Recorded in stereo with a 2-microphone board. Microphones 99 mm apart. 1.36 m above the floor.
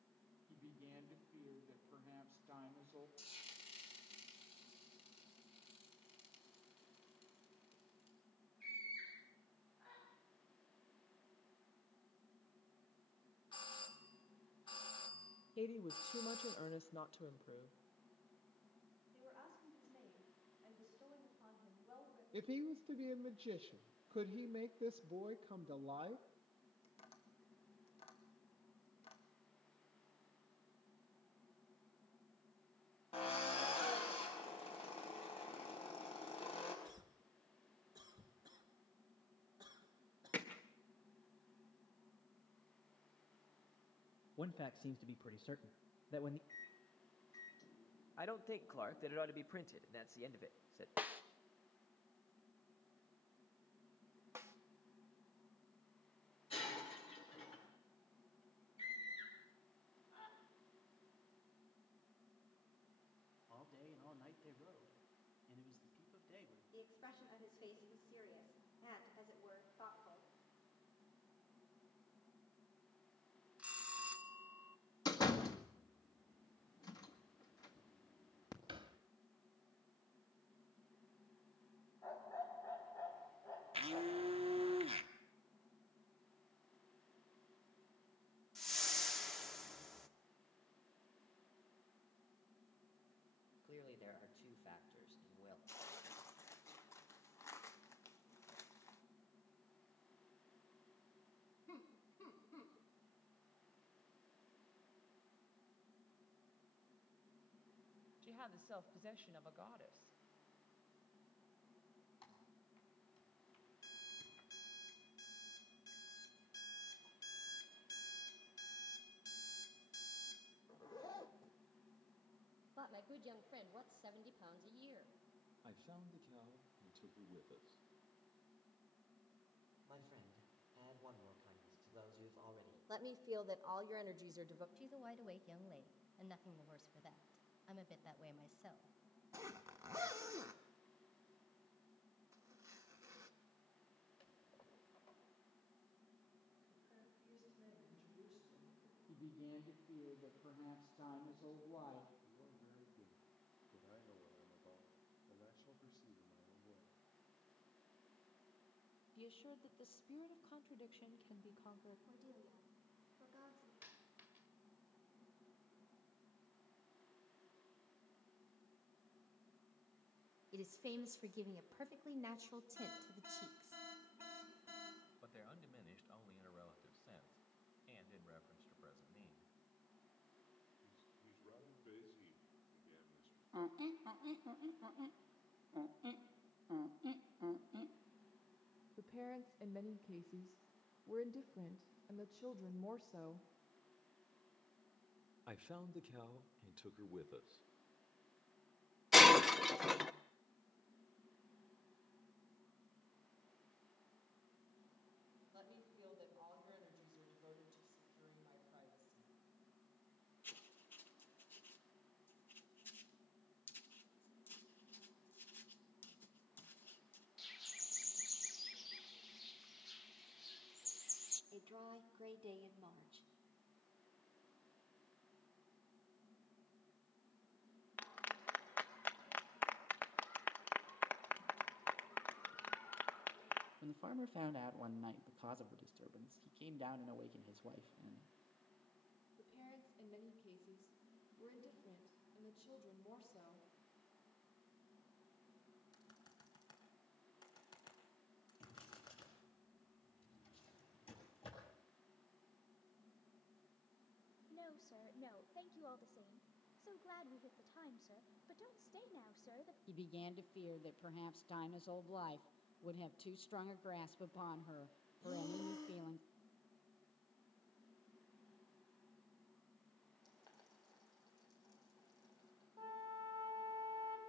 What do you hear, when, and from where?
0.5 s a woman speaking: 25° right (ahead or behind), 3.5 m
3.2 s frying: 80° left, 4 m
8.6 s a scream: 5° left (ahead or behind), 7.5 m
13.5 s a doorbell: 55° left (ahead or behind), 1.5 m
15.6 s a woman speaking: 80° left, 0.9 m
19.1 s a woman speaking: 10° right (ahead or behind), 8 m
22.3 s a woman speaking: 85° right, 0.7 m
26.8 s tapping: 85° left, 1.8 m
33.1 s a drill: 80° left, 4.5 m
36.9 s a cough: 40° right (ahead or behind), 1.7 m
40.3 s hammering: 15° left (ahead or behind), 1.5 m
44.4 s a man speaking: 55° left (ahead or behind), 0.6 m
46.5 s a microwave: 40° left (ahead or behind), 0.6 m
48.2 s a man speaking: 30° left (ahead or behind), 0.8 m
51.0 s a snare drum: 15° right (ahead or behind), 0.8 m
54.4 s a snare drum: 25° right (ahead or behind), 0.7 m
56.5 s breaking glass: 80° left, 7.5 m
58.8 s a scream: 70° left (ahead or behind), 9 m
63.5 s a man speaking: 10° left (ahead or behind), 2.5 m
66.7 s a woman speaking: 50° left (ahead or behind), 4.5 m
73.6 s a bell: 10° right (ahead or behind), 0.7 m
75.0 s a door slam: 40° left (ahead or behind), 1.6 m
78.7 s a thud: 55° right (ahead or behind), 1.3 m
82.0 s a dog barking: 30° left (ahead or behind), 3.5 m
83.7 s a blender: 85° right, 1.0 m
88.5 s a whoosh: 5° left (ahead or behind), 1.0 m
93.6 s a man speaking: 80° left, 2 m
95.7 s tearing paper: 30° left (ahead or behind), 0.7 m
101.7 s laughter: 30° left (ahead or behind), 4 m
108.2 s a woman speaking: 15° right (ahead or behind), 1.1 m
112.2 s typing on a keyboard: 65° left (ahead or behind), 5 m
113.8 s an alarm clock: 40° left (ahead or behind), 1.8 m
120.7 s a zipper: 45° left (ahead or behind), 1.2 m
122.8 s a woman speaking: 50° right (ahead or behind), 1.6 m
125.6 s a man speaking: 50° right (ahead or behind), 1.3 m
129.8 s a man speaking: 45° right (ahead or behind), 4 m
132.9 s a woman speaking: 40° right (ahead or behind), 1.0 m
134.8 s a woman speaking: 5° right (ahead or behind), 1.2 m
139.3 s a zipper: 30° right (ahead or behind), 1.0 m
144.2 s a toilet flushing: 65° left (ahead or behind), 5.5 m
146.7 s a woman speaking: 5° right (ahead or behind), 7 m
149.1 s a woman speaking: 55° left (ahead or behind), 2.5 m
152.2 s a man speaking: 45° left (ahead or behind), 2.5 m
159.2 s a woman speaking: 70° left (ahead or behind), 1.0 m
162.1 s a woman speaking: 40° right (ahead or behind), 3 m
163.8 s a dropped coin: 20° right (ahead or behind), 1.2 m
170.5 s a woman speaking: 30° right (ahead or behind), 1.6 m
172.8 s an alarm: 25° right (ahead or behind), 3.5 m
175.2 s a man speaking: 15° left (ahead or behind), 1.7 m
180.8 s a man speaking: 80° left, 3.5 m
183.5 s a squeak: 40° right (ahead or behind), 1.0 m
189.0 s a woman speaking: centre (ahead or behind), 1.0 m
195.5 s a man speaking: 10° right (ahead or behind), 1.0 m
199.1 s breaking glass: centre (ahead or behind), 0.7 m
205.5 s a woman speaking: 50° right (ahead or behind), 5 m
210.4 s writing: 20° left (ahead or behind), 0.6 m
217.4 s a bird: centre (ahead or behind), 0.6 m
221.5 s a woman speaking: 60° right (ahead or behind), 1.6 m
228.0 s a clap: 20° left (ahead or behind), 0.7 m
233.8 s a man speaking: 70° right (ahead or behind), 1.0 m
239.4 s a woman speaking: 75° left (ahead or behind), 3.5 m
245.9 s typing on a keyboard: 45° left (ahead or behind), 3 m
248.6 s a drawer: 70° left (ahead or behind), 8 m
254.5 s a woman speaking: 40° left (ahead or behind), 0.9 m
259.9 s a woman speaking: 70° left (ahead or behind), 0.7 m
265.2 s breathing: 35° left (ahead or behind), 3 m
270.2 s boiling: 45° left (ahead or behind), 4 m
272.8 s a flute: 50° right (ahead or behind), 5 m